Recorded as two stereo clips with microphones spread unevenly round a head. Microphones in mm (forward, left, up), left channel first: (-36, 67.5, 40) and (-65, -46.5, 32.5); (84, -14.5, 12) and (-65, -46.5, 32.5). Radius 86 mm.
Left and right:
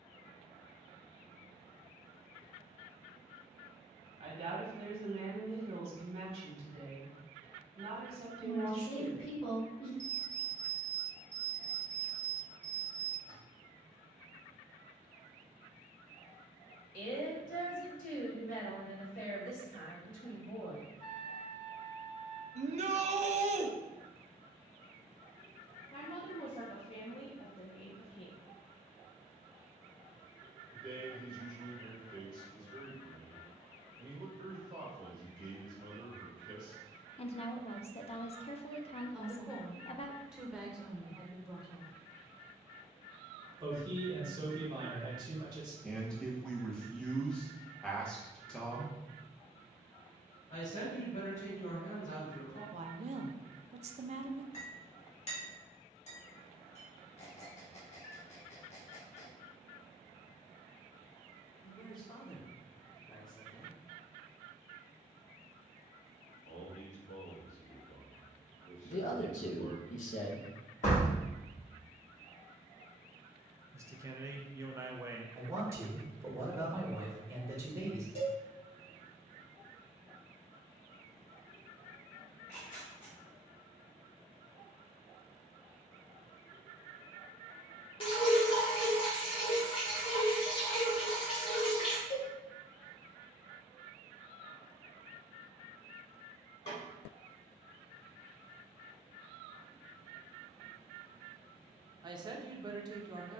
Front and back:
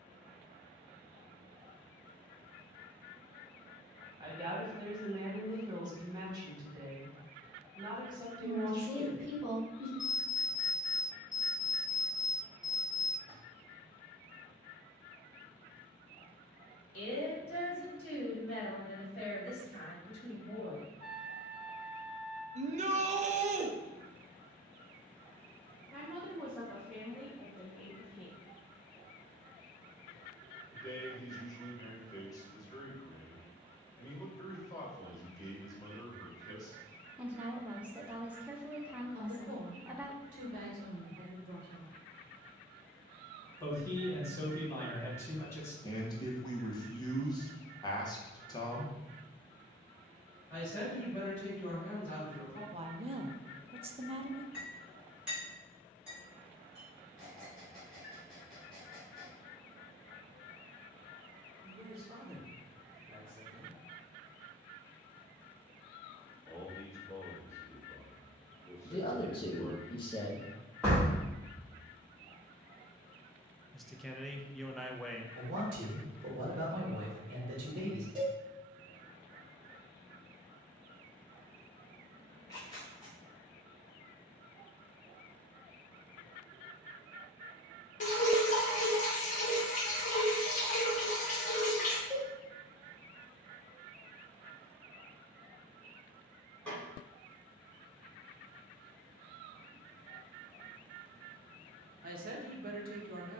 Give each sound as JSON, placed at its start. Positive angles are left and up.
{"t": 4.2, "sound": "a woman speaking", "azimuth_deg": -105, "distance_m": 1.3}
{"t": 8.4, "sound": "a woman speaking", "azimuth_deg": 110, "distance_m": 1.3}
{"t": 10.0, "sound": "an alarm clock", "azimuth_deg": -60, "distance_m": 1.1}
{"t": 13.3, "sound": "a splash", "azimuth_deg": 70, "distance_m": 1.9}
{"t": 16.9, "sound": "a woman speaking", "azimuth_deg": 65, "distance_m": 1.9}
{"t": 21.0, "sound": "a trumpet", "azimuth_deg": 65, "distance_m": 0.6}
{"t": 22.6, "sound": "a shout", "azimuth_deg": -120, "distance_m": 0.6}
{"t": 25.9, "sound": "a woman speaking", "azimuth_deg": 100, "distance_m": 0.8}
{"t": 30.7, "sound": "a man speaking", "azimuth_deg": -50, "distance_m": 1.3}
{"t": 37.2, "sound": "a woman speaking", "azimuth_deg": 105, "distance_m": 0.5}
{"t": 39.1, "sound": "a woman speaking", "azimuth_deg": 175, "distance_m": 0.8}
{"t": 43.6, "sound": "a man speaking", "azimuth_deg": -55, "distance_m": 1.4}
{"t": 45.8, "sound": "a man speaking", "azimuth_deg": -10, "distance_m": 0.8}
{"t": 50.5, "sound": "a woman speaking", "azimuth_deg": 95, "distance_m": 2.0}
{"t": 52.7, "sound": "a woman speaking", "azimuth_deg": -115, "distance_m": 0.5}
{"t": 54.5, "sound": "a clink", "azimuth_deg": 105, "distance_m": 1.7}
{"t": 57.2, "sound": "a squeak", "azimuth_deg": 100, "distance_m": 1.2}
{"t": 61.6, "sound": "a man speaking", "azimuth_deg": 125, "distance_m": 0.9}
{"t": 66.5, "sound": "a man speaking", "azimuth_deg": 80, "distance_m": 1.1}
{"t": 68.8, "sound": "a man speaking", "azimuth_deg": 65, "distance_m": 0.7}
{"t": 70.8, "sound": "a door slam", "azimuth_deg": 95, "distance_m": 1.4}
{"t": 73.7, "sound": "a man speaking", "azimuth_deg": -65, "distance_m": 0.5}
{"t": 75.3, "sound": "a man speaking", "azimuth_deg": -150, "distance_m": 1.0}
{"t": 78.2, "sound": "a cowbell", "azimuth_deg": 100, "distance_m": 1.4}
{"t": 82.3, "sound": "tearing paper", "azimuth_deg": 85, "distance_m": 1.8}
{"t": 88.0, "sound": "dripping", "azimuth_deg": 35, "distance_m": 1.0}
{"t": 92.1, "sound": "a cowbell", "azimuth_deg": 115, "distance_m": 1.6}
{"t": 96.7, "sound": "a snare drum", "azimuth_deg": 100, "distance_m": 1.9}
{"t": 102.0, "sound": "a woman speaking", "azimuth_deg": -150, "distance_m": 0.8}